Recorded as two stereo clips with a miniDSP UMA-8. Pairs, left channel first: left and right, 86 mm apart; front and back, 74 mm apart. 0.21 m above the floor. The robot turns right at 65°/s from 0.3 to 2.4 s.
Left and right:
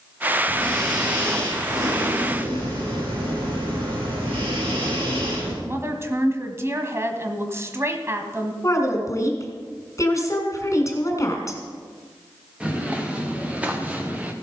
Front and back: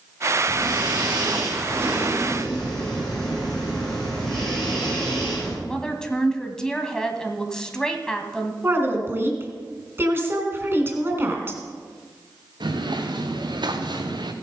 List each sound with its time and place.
0.5 s breathing: 155° left, 6 m; by 5.5 s 80° right, 6 m
5.6 s a woman speaking: 70° right, 1.5 m
8.6 s a woman speaking: 130° left, 2.5 m
12.6 s footsteps: 165° right, 3 m